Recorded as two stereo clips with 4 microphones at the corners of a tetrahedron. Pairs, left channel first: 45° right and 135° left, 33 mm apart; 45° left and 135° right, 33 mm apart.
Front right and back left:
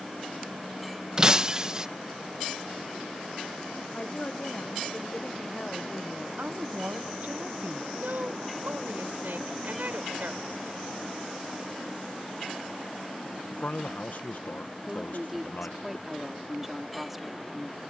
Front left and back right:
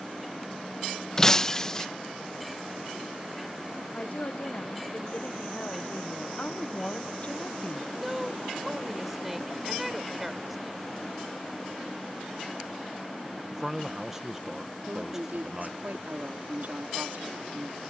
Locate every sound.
1.2 s breaking glass: 105° left
3.9 s a woman speaking: 10° left
6.4 s a woman speaking: 100° left
7.9 s a woman speaking: 145° left
13.5 s a man speaking: 60° right
14.9 s a woman speaking: 145° right